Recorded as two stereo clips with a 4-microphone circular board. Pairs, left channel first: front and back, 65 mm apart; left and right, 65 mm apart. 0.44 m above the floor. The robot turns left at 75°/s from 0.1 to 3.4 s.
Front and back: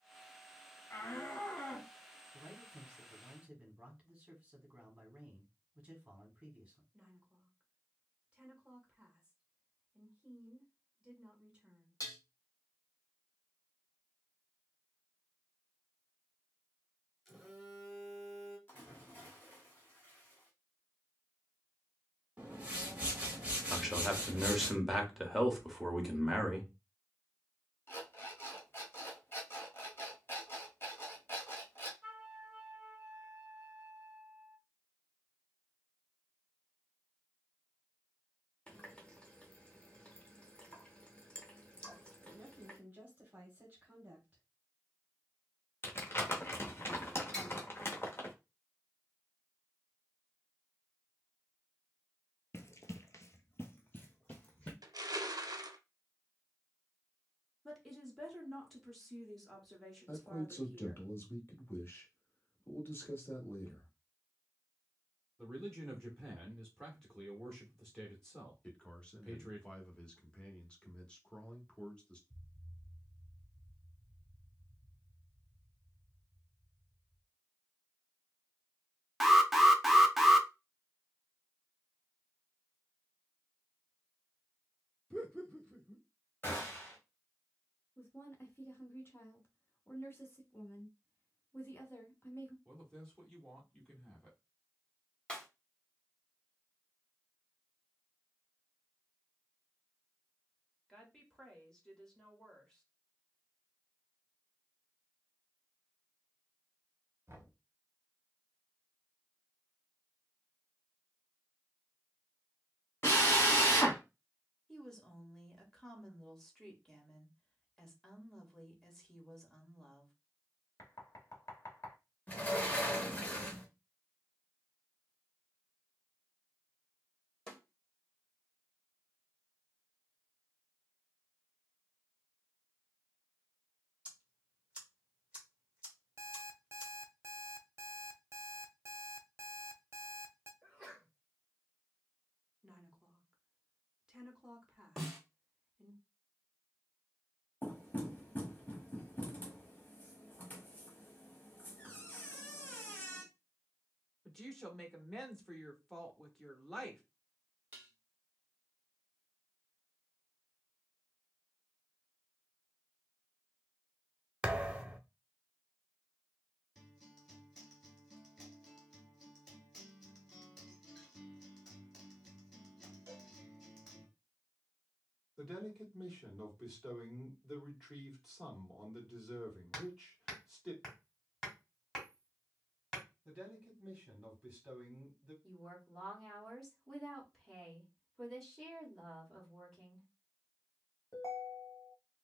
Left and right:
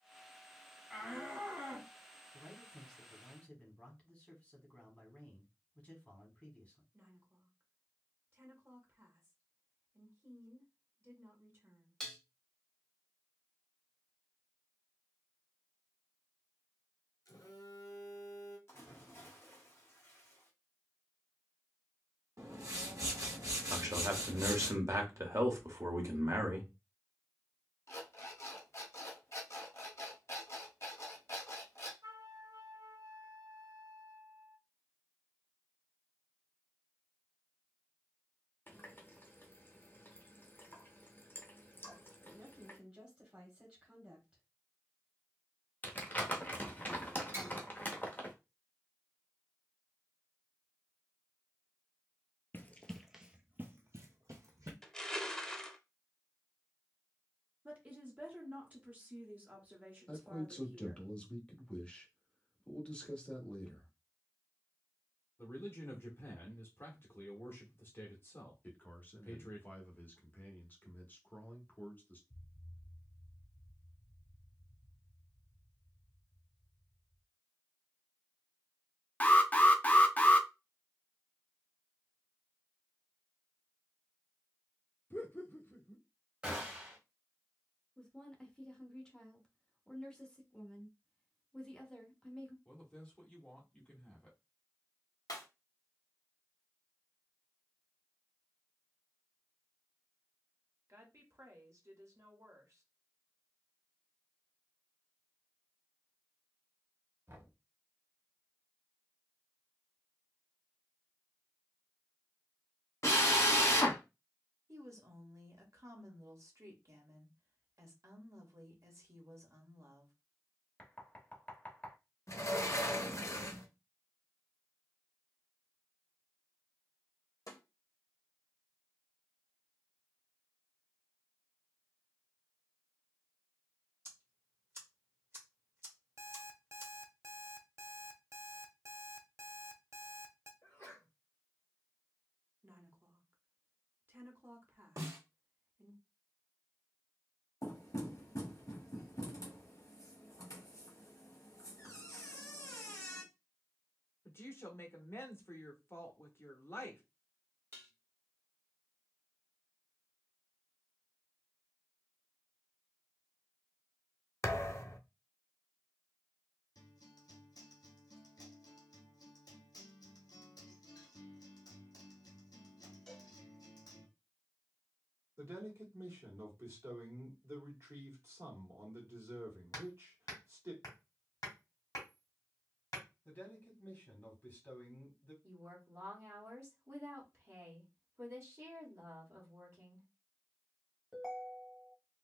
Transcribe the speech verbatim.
The writer thinks that the worms had been brought to the surface of the ground by rain, which had fallen previously. Nine o'clock. Ten o'clock passed, and Heen did not return. I shall have to nurse him back to health before we can marry. Nothing can justify such conduct. But it is better not to pursue these observations not farther quite so here. Gentle as we could wish, but we'll discuss that later. The religion of Japan is practically a worship of the state itself. Kit Carson Patriot. and five of his companions commenced crawling towards the... With one, I feed a hungry child, or nurse a sick woman. With the other, I make... Well, if that's what you want, you can have it. God be praised, it is no worse. He was only a common little street gamin, as unlovely as he was unloved. Nine o'clock. Ten o'clock passed, and but you shall make amends for your fault with your life. The delicate mission of bestowing the retrieved sum on the deserving, which stip. The delicate mission of bestowing the... You work long hours without pay for the sheer love of working.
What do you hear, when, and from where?
0.9 s a shout: 5° right, 1.1 m; by 1.9 s 80° right, 1.1 m
2.3 s a man speaking: 150° right, 1.3 m; by 6.8 s 130° left, 1.3 m
6.9 s a woman speaking: 110° right, 1.7 m
12.0 s dishes clattering: 10° left, 1.2 m
17.2 s a phone buzzing: 90° left, 1.1 m
18.7 s a splash: 55° left, 1.5 m
22.4 s a whoosh: 115° right, 1.2 m
23.7 s a man speaking: 90° right, 1.1 m
27.9 s an alarm clock: 50° left, 1.4 m
32.0 s a flute: 100° right, 0.5 m
38.7 s a running tap: 60° left, 0.8 m
42.2 s a woman speaking: 150° right, 1.3 m
45.8 s crumpling: 35° left, 0.9 m
47.3 s tapping: 75° right, 1.2 m
52.5 s running footsteps: 35° left, 0.6 m; by 54.7 s 65° right, 1.2 m
54.8 s crushing: 170° left, 0.5 m
57.6 s a woman speaking: 85° right, 1.3 m
60.1 s a man speaking: 20° left, 1.0 m
65.4 s a man speaking: 80° left, 1.0 m
68.6 s a man speaking: 60° left, 1.0 m
72.3 s an explosion: 115° left, 0.6 m
79.2 s an alarm: 95° left, 0.5 m
85.1 s laughter: 65° left, 1.2 m
86.4 s a gunshot: 30° right, 1.6 m
88.0 s a woman speaking: 15° left, 1.1 m
92.7 s a woman speaking: 50° left, 1.3 m
95.3 s breaking glass: 80° left, 1.0 m
100.9 s a woman speaking: 75° right, 1.1 m
107.3 s knocking: 135° right, 1.5 m
113.0 s a drill: 50° left, 1.4 m
114.7 s a woman speaking: 80° right, 1.2 m
120.8 s knocking: 25° left, 0.9 m
122.3 s a sliding door: 60° left, 0.8 m
127.5 s a snare drum: 80° left, 1.5 m
134.1 s ticking: 120° right, 1.4 m
136.2 s an alarm clock: 135° right, 0.6 m
140.6 s a sneeze: 75° left, 1.8 m
142.6 s a woman speaking: 110° right, 1.0 m
145.0 s a snare drum: 85° right, 1.5 m
147.6 s knocking: 60° left, 1.6 m
154.2 s a woman speaking: 80° left, 0.9 m
157.7 s dishes clattering: 125° right, 1.0 m
164.4 s a thud: 115° left, 0.6 m
166.8 s a guitar: 85° left, 1.7 m
173.1 s a cowbell: 170° left, 1.0 m
175.4 s a man speaking: 95° right, 1.8 m
179.7 s hammering: 80° left, 2 m
183.2 s a man speaking: 105° left, 1.5 m
185.4 s a woman speaking: 85° right, 1.5 m
191.1 s a ringtone: 5° right, 1.2 m